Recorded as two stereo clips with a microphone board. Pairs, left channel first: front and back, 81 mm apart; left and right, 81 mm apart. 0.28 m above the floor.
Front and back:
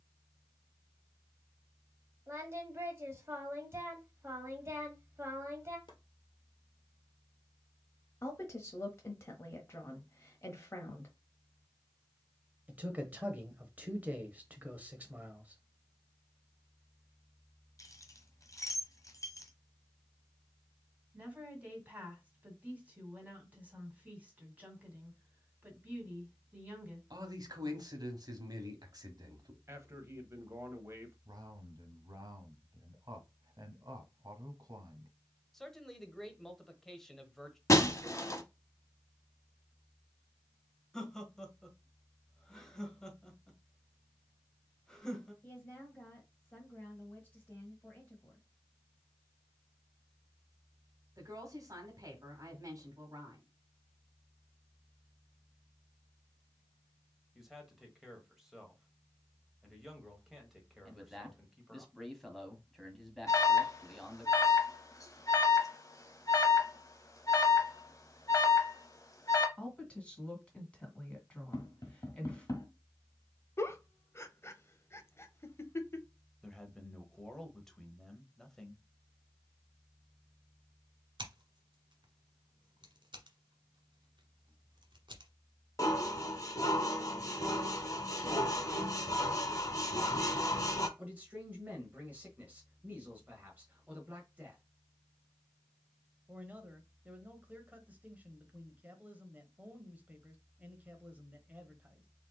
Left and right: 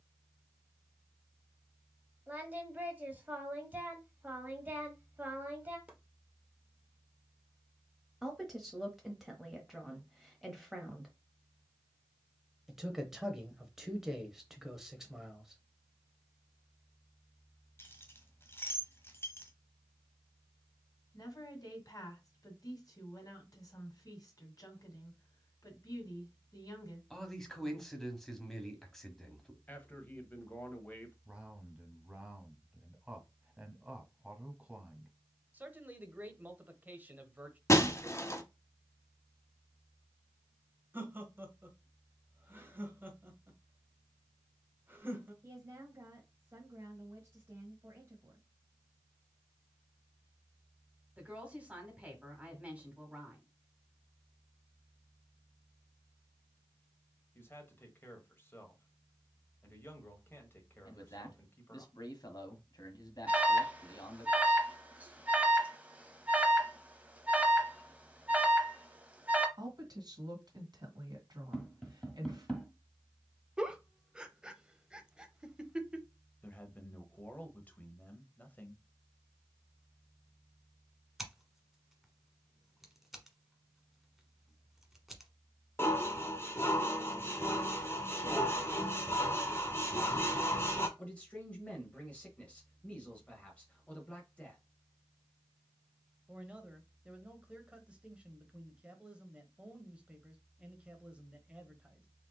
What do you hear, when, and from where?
2.3 s singing: 145° right, 1.4 m
5.9 s chopping: 15° right, 1.3 m
8.2 s a woman speaking: 5° right, 1.0 m
12.7 s a man speaking: 165° right, 0.9 m
17.8 s keys jangling: 35° left, 1.4 m
21.1 s a woman speaking: 115° left, 2.5 m
27.1 s a man speaking: 175° left, 1.4 m
29.7 s a man speaking: 145° left, 1.3 m
31.2 s a man speaking: 165° right, 1.6 m
35.5 s a man speaking: 80° right, 0.9 m
37.7 s breaking glass: 45° left, 0.9 m
40.9 s laughter: 75° right, 1.3 m
45.4 s a woman speaking: 60° right, 1.6 m
51.2 s a woman speaking: 160° right, 1.5 m
57.4 s a man speaking: 95° left, 1.3 m
60.9 s a man speaking: 90° left, 1.5 m
63.3 s an alarm: 25° right, 0.9 m
69.6 s a woman speaking: 75° right, 2 m
71.5 s tapping: 10° left, 1.1 m
73.6 s a giggle: 20° right, 0.6 m
76.4 s a man speaking: 70° left, 1.0 m
81.2 s scissors: straight behind, 1.4 m
85.8 s dishes clattering: 35° left, 1.1 m
91.0 s a man speaking: 140° left, 1.5 m
96.3 s a man speaking: 145° right, 1.1 m